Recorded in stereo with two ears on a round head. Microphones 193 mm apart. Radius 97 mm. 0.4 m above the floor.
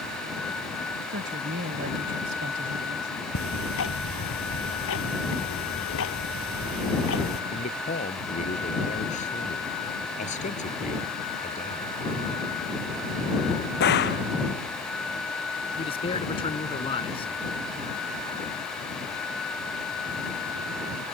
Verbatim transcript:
That's what me and Reggie just spent a In the pond glittered a large sword, ostensibly a diamond. We despair to return you their lives.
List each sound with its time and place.
1.1 s a woman speaking: 55° right (ahead or behind)
3.4 s ticking: 75° left (ahead or behind)
7.5 s a man speaking: 35° left (ahead or behind)
13.8 s a gunshot: 55° left (ahead or behind)
15.8 s a man speaking: 25° left (ahead or behind)